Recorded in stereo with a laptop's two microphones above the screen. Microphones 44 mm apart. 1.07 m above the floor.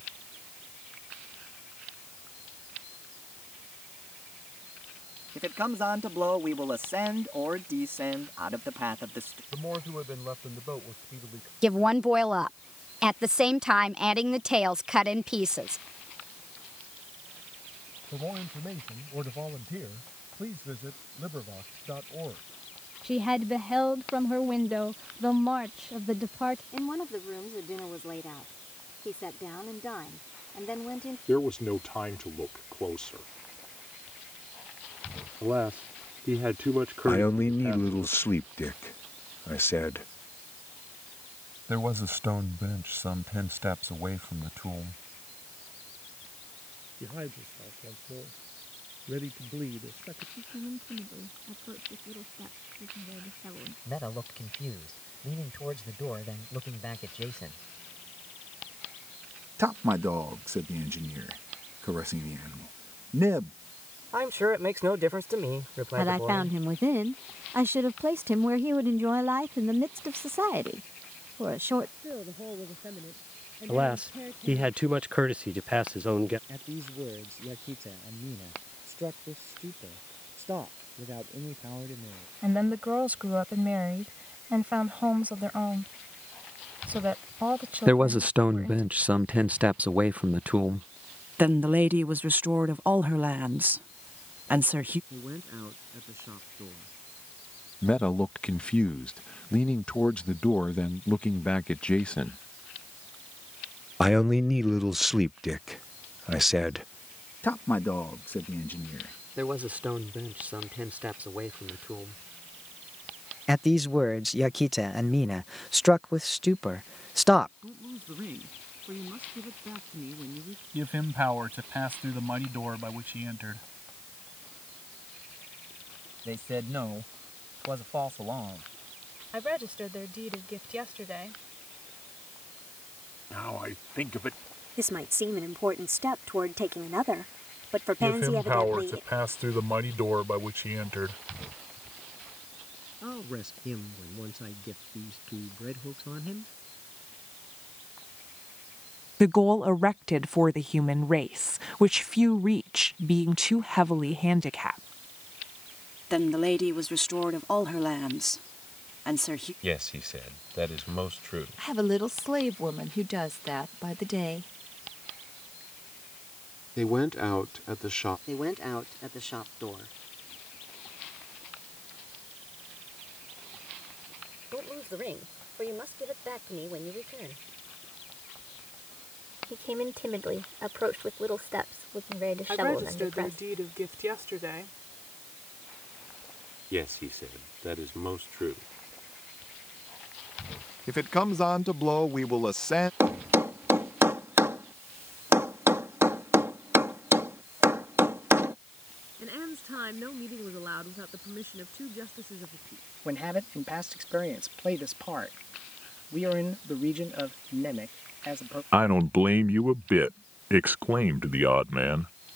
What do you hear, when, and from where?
5.3 s a man speaking: 60° right (ahead or behind)
9.5 s a man speaking: 35° right (ahead or behind)
11.6 s a woman speaking: 15° right (ahead or behind)
18.1 s a man speaking: 45° right (ahead or behind)
23.0 s a woman speaking: 15° right (ahead or behind)
26.7 s a woman speaking: 30° left (ahead or behind)
31.3 s a man speaking: 20° left (ahead or behind)
35.4 s a man speaking: 45° right (ahead or behind)
37.1 s a man speaking: 65° left (ahead or behind)
41.7 s a man speaking: 60° right (ahead or behind)
47.0 s a man speaking: 70° right (ahead or behind)
50.4 s a woman speaking: 70° right (ahead or behind)
53.9 s a man speaking: 20° left (ahead or behind)
59.6 s a man speaking: 75° right (ahead or behind)
64.1 s a man speaking: 80° right
66.0 s a woman speaking: 60° right (ahead or behind)
72.0 s a woman speaking: 60° right (ahead or behind)
73.7 s a man speaking: 25° right (ahead or behind)
76.5 s a man speaking: 85° right
82.4 s a woman speaking: 35° right (ahead or behind)
87.9 s a man speaking: 30° right (ahead or behind)
91.4 s a woman speaking: 40° right (ahead or behind)
95.1 s a man speaking: 85° right
97.8 s a man speaking: 25° left (ahead or behind)
104.0 s a man speaking: 5° right (ahead or behind)
107.4 s a man speaking: 50° left (ahead or behind)
109.4 s a man speaking: 35° right (ahead or behind)
113.5 s a man speaking: centre (ahead or behind)
117.6 s a woman speaking: 45° right (ahead or behind)
120.7 s a man speaking: 45° right (ahead or behind)
126.2 s a man speaking: 60° right (ahead or behind)
129.3 s a woman speaking: 30° right (ahead or behind)
133.3 s a man speaking: 40° left (ahead or behind)
134.8 s a woman speaking: 75° right (ahead or behind)
138.0 s a man speaking: 65° right (ahead or behind)
143.0 s a man speaking: 15° right (ahead or behind)
149.2 s a woman speaking: 10° right (ahead or behind)
156.1 s a woman speaking: 10° left (ahead or behind)
159.6 s a man speaking: 15° right (ahead or behind)
161.6 s a woman speaking: 10° right (ahead or behind)
166.8 s a man speaking: 20° left (ahead or behind)
168.3 s a man speaking: 10° left (ahead or behind)
174.5 s a woman speaking: 45° right (ahead or behind)
179.5 s a woman speaking: 45° right (ahead or behind)
182.5 s a woman speaking: 75° right (ahead or behind)
186.7 s a man speaking: 60° right (ahead or behind)
190.9 s a man speaking: 15° left (ahead or behind)
193.0 s a thud: 70° right (ahead or behind)
199.2 s a woman speaking: 65° right (ahead or behind)
203.1 s a man speaking: 25° right (ahead or behind)
208.7 s a man speaking: 45° right (ahead or behind)